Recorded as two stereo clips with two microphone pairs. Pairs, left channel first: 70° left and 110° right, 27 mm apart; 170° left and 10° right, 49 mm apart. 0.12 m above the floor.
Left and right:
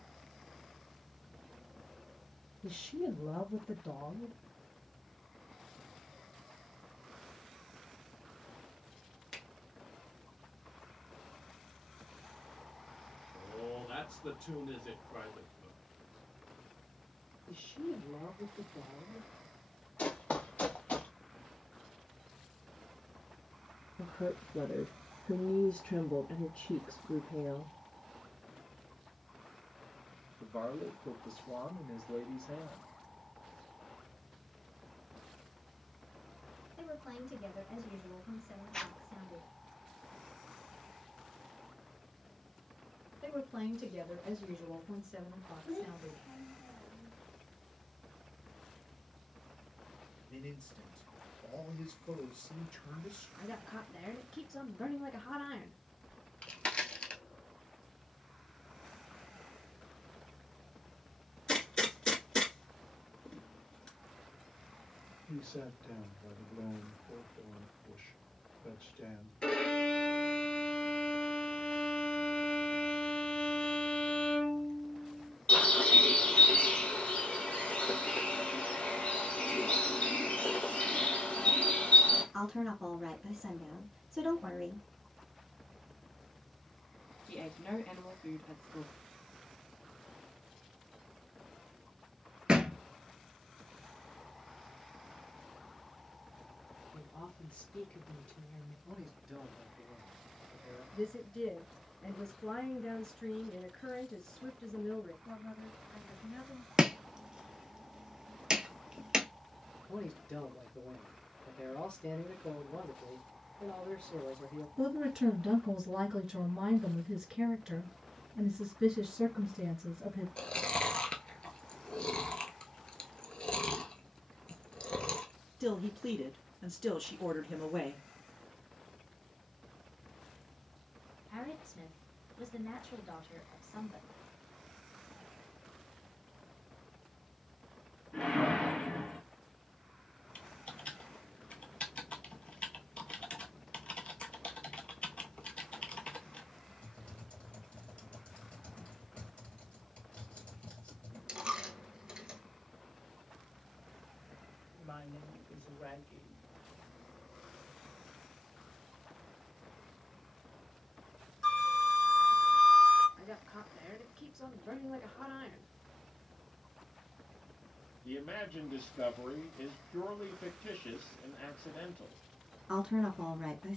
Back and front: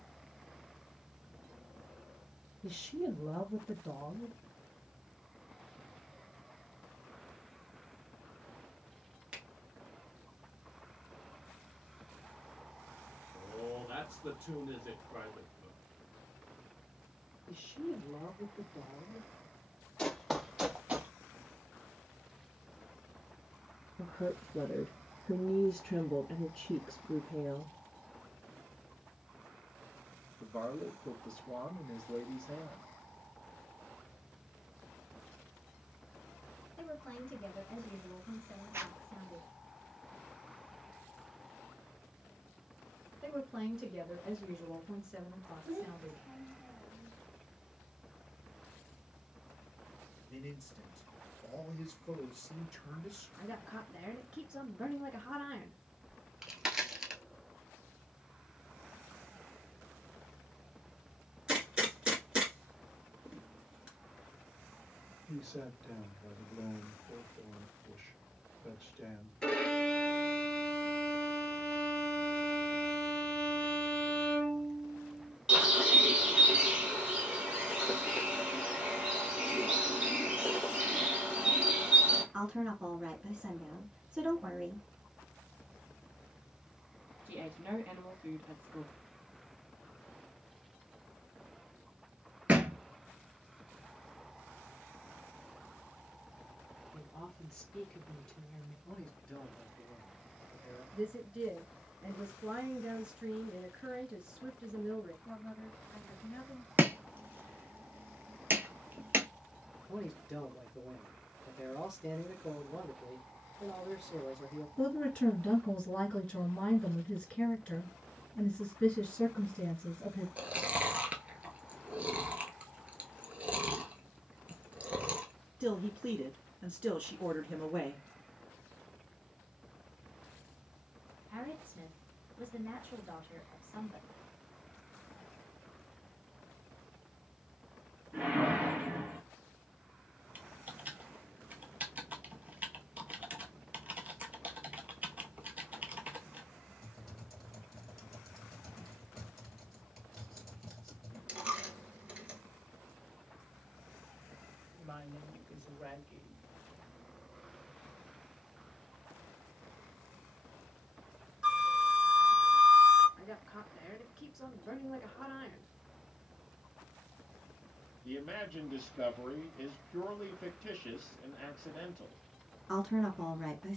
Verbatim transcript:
Is she in love with the dog? Oh, that's the tune, is it? Cried the cook. Is she in love with the dog? Her heart fluttered, her knees trembled, and her cheeks grew pale. The varlet put the swan in his lady's hand. They were playing together as usual when seven o'clock sounded. They were playing together as usual when seven o'clock sounded. In an instant, all his foes seemed turned aside. I got caught there, and it keeps on burning like a hot iron. He sat down by the blown hawthorn bush bedstand. I'll turn up all right by sundown, so don't worry. He ate no animal food at school. Often speak of me to him. Please don't, Uncle Aaron. This it did, and was flying downstream in a current as swift as a mill rick. What, Mother? I heard nothing. Ponies don't like the wind, but they are all standing the cold wonderfully, and all their sores are healed. Though the return of Duncan was likely to remind them of his character and the suspicious circumstances of his... Still he pleaded, and still she ordered him away. Harriet Smith was the natural daughter of somebody. My name is Raggy. I got caught there, and it keeps on burning like a hot iron. The imagined discovery is purely fictitious and accidental. I'll turn up all right by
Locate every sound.
2.6 s a woman speaking: 85° left, 1.8 m
9.3 s a finger snap: 20° left, 1.4 m
13.3 s a man speaking: 35° left, 2 m
17.5 s a woman speaking: 50° left, 2.5 m
20.0 s running footsteps: 95° left, 0.7 m; by 21.1 s 45° left, 0.7 m
24.0 s a woman speaking: 85° left, 1.9 m
30.4 s a man speaking: 120° left, 1.7 m
36.8 s a woman speaking: 170° left, 1.6 m
38.7 s a zipper: 15° left, 0.6 m
43.2 s a woman speaking: 65° right, 1.4 m
45.6 s a child speaking: 30° left, 1.7 m
50.3 s a man speaking: 70° left, 1.7 m
53.4 s a woman speaking: 10° left, 1.2 m
56.1 s a crack: 70° left, 0.8 m
61.5 s a gunshot: 40° left, 1.7 m
65.3 s a man speaking: 70° left, 2 m
69.4 s a violin: 100° left, 1.0 m
75.5 s a bird: 55° left, 2 m
82.3 s a woman speaking: 20° right, 1.3 m
87.2 s a woman speaking: 30° left, 2.5 m
92.5 s a thud: 65° right, 0.6 m
96.9 s a woman speaking: 90° left, 2.5 m
98.8 s a man speaking: 160° left, 1.5 m
100.9 s a woman speaking: 30° left, 1.2 m
105.2 s a woman speaking: 135° left, 1.3 m
106.8 s chopping: 55° right, 0.5 m
109.9 s a man speaking: 70° left, 1.5 m
114.8 s a woman speaking: 155° right, 1.7 m
120.4 s chewing: 45° left, 0.7 m
125.6 s a man speaking: straight ahead, 1.2 m
131.3 s a woman speaking: 5° left, 1.4 m
138.1 s a whoosh: 35° left, 2.5 m
140.3 s typing on a keyboard: 45° left, 0.6 m
146.8 s typing on a keyboard: 75° left, 2.5 m
151.3 s a dropped coin: 65° right, 1.0 m
154.8 s a woman speaking: 65° left, 2.5 m
161.4 s a flute: 35° left, 0.8 m
163.2 s a woman speaking: 80° right, 1.1 m
168.0 s a man speaking: 75° left, 2.5 m
172.7 s a woman speaking: 100° right, 1.3 m